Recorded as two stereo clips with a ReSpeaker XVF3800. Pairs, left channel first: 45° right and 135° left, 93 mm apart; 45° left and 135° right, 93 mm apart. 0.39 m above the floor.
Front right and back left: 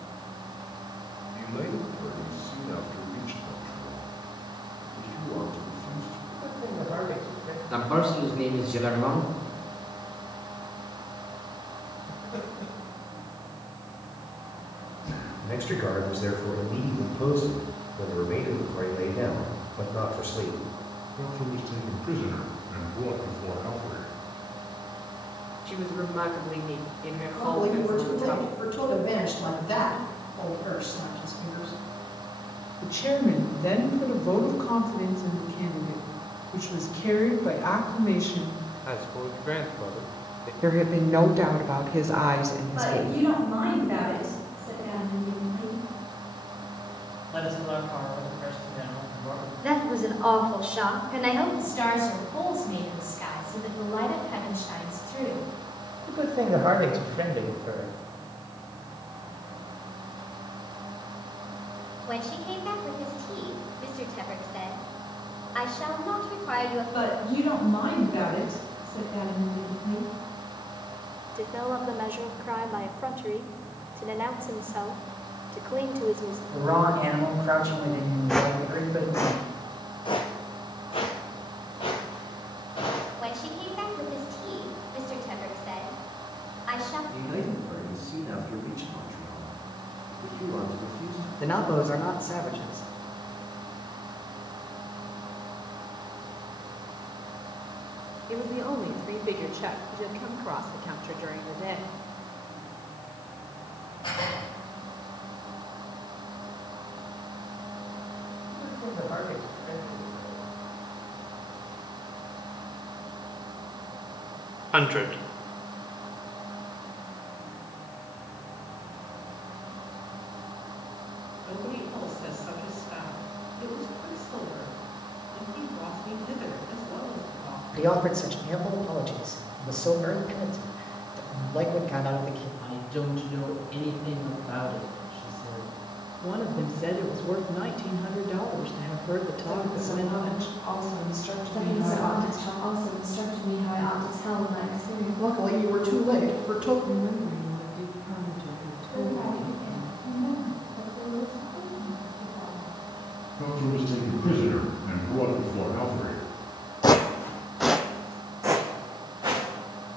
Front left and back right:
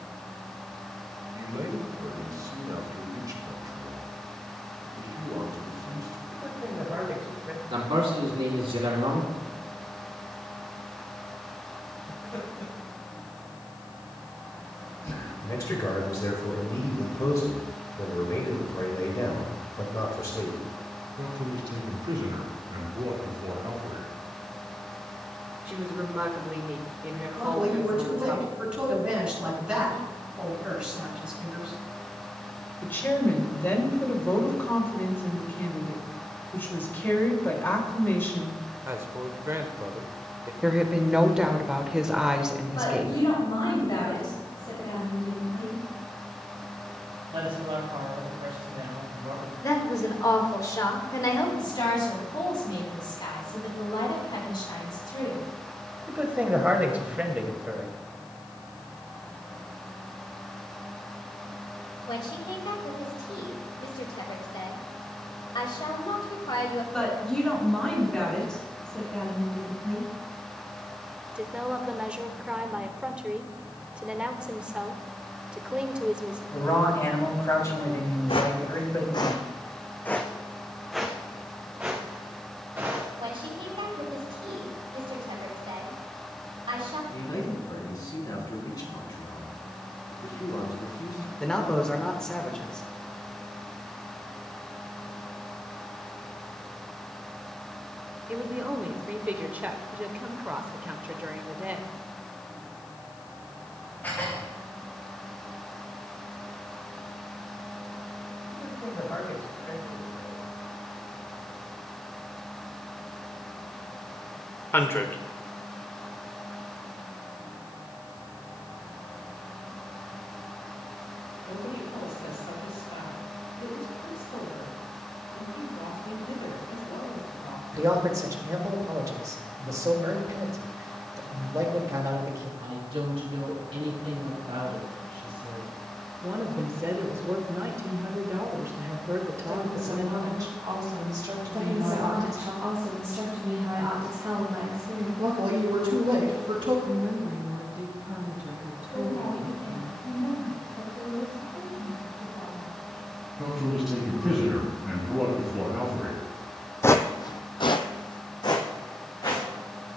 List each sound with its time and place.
1.3 s a man speaking: 100° right, 1.7 m
6.3 s a man speaking: 160° left, 1.6 m
7.7 s a man speaking: 145° right, 3 m
12.1 s laughter: 10° right, 2.5 m
15.4 s a man speaking: 10° left, 1.7 m
21.2 s a man speaking: 165° right, 3.5 m
25.6 s a woman speaking: 155° right, 1.4 m
27.4 s a woman speaking: 55° right, 5.5 m
32.8 s a woman speaking: 10° right, 1.9 m
38.9 s a man speaking: 100° right, 0.9 m
40.6 s a woman speaking: 150° left, 1.1 m
42.8 s a woman speaking: 75° left, 4 m
47.3 s a man speaking: 125° right, 3 m
49.6 s a woman speaking: 65° left, 1.6 m
51.6 s a woman speaking: 15° left, 3.5 m
56.1 s a man speaking: 155° left, 1.4 m
62.1 s a woman speaking: 30° left, 1.9 m
66.9 s a woman speaking: 35° right, 4 m
71.3 s a woman speaking: 165° left, 0.8 m
76.5 s a man speaking: 95° left, 2.5 m
78.3 s footsteps: 40° left, 1.1 m; by 83.1 s 65° right, 2.5 m
83.2 s a woman speaking: 135° right, 3.5 m
87.1 s a man speaking: 85° left, 3 m
91.4 s a man speaking: 25° right, 1.2 m
98.3 s a woman speaking: 165° left, 0.9 m
104.0 s dishes clattering: 25° right, 5 m
108.5 s a man speaking: 20° right, 2.5 m
114.7 s a man speaking: 80° left, 0.8 m
121.5 s a woman speaking: 40° left, 4 m
127.7 s a man speaking: 120° right, 1.7 m
132.6 s a woman speaking: 120° right, 3.5 m
136.2 s a woman speaking: 110° right, 1.1 m
139.5 s a woman speaking: 95° right, 2.5 m
141.5 s a woman speaking: 80° right, 2 m
145.2 s a woman speaking: 150° right, 3 m
146.8 s a woman speaking: 160° left, 1.9 m
148.9 s a woman speaking: straight ahead, 5 m
153.4 s a man speaking: 45° right, 2.5 m
156.8 s footsteps: 15° right, 0.7 m; by 159.5 s 95° left, 1.9 m